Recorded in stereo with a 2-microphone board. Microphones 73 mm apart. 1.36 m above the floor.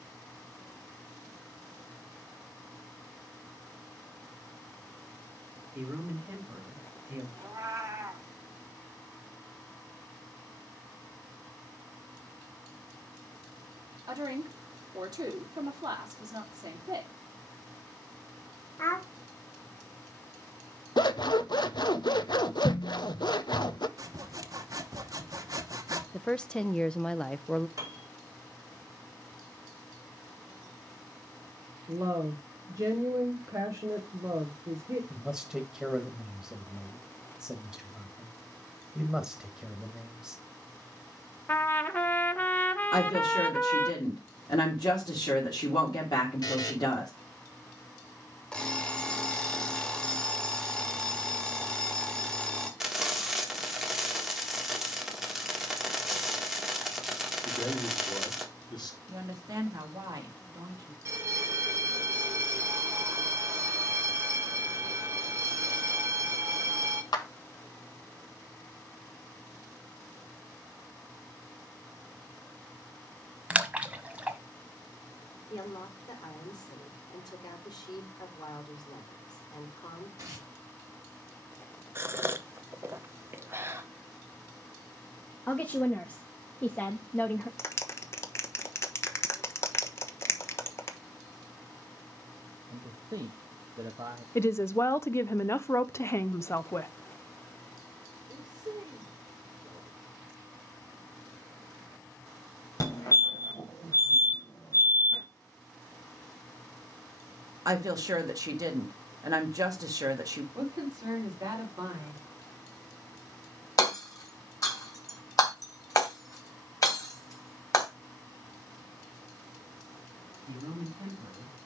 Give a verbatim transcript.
The Roman Emperor hailed a drink or two from a flask is not the same thing. The first ten years of my life were love. Genuine, passionate love is hidden. You must take care of the names, old maid, said Mister Bunting. You must take care of the names. I feel sure that she didn't, and I'm just as sure that she won't get back until she does. You understand how why, don't you? He unlocked the iron safe and took out the sheaf of Wilder's letters, and Con... I'll get you a nurse, he said, noting her... And to think that if I... It is as well to give him enough rope to hang himself with. I feel sure that she didn't, and I'm just as sure that she... What concern is that of mine? The Roman Emperor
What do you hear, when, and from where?
5.7 s a man speaking: 25° right (ahead or behind), 2 m; by 7.3 s 35° right (ahead or behind), 3.5 m
7.4 s a cat meowing: 40° right (ahead or behind), 2.5 m
14.1 s a woman speaking: 65° right (ahead or behind), 3 m
18.8 s a child speaking: 35° left (ahead or behind), 0.6 m
21.0 s scissors: 90° left, 0.6 m
24.0 s sawing: 55° right (ahead or behind), 1.0 m
26.1 s a woman speaking: 15° left (ahead or behind), 0.5 m
27.8 s a piano: 50° right (ahead or behind), 2.5 m
31.9 s a woman speaking: 45° right (ahead or behind), 1.2 m
35.1 s a man speaking: centre (ahead or behind), 1.4 m
41.5 s a trumpet: 25° left (ahead or behind), 0.9 m
42.9 s a woman speaking: 70° left (ahead or behind), 3 m
46.4 s a buzzer: 65° left (ahead or behind), 1.7 m
48.5 s an alarm clock: 10° left (ahead or behind), 1.8 m
52.8 s frying: 5° right (ahead or behind), 1.7 m
57.5 s a man speaking: 80° left, 3.5 m
59.1 s a woman speaking: 55° right (ahead or behind), 3 m
61.0 s a bell: 35° right (ahead or behind), 1.4 m
67.1 s a clap: 75° left (ahead or behind), 2.0 m
73.5 s a splash: 20° right (ahead or behind), 1.3 m
75.5 s a woman speaking: 75° left (ahead or behind), 3.5 m
80.2 s tearing paper: 45° right (ahead or behind), 3.5 m
82.0 s a gasp: 35° right (ahead or behind), 0.7 m
85.5 s a woman speaking: 15° left (ahead or behind), 1.1 m
87.6 s a clap: 40° left (ahead or behind), 1.0 m
92.7 s a man speaking: 60° right (ahead or behind), 1.0 m
94.3 s a woman speaking: 40° left (ahead or behind), 0.6 m
98.3 s a man speaking: 70° right (ahead or behind), 5 m
102.8 s a fire alarm: 50° left (ahead or behind), 1.9 m
107.7 s a woman speaking: 55° right (ahead or behind), 1.9 m
110.5 s a woman speaking: 50° right (ahead or behind), 4 m
113.8 s hammering: 55° left (ahead or behind), 2.5 m
120.5 s a man speaking: 80° right, 3 m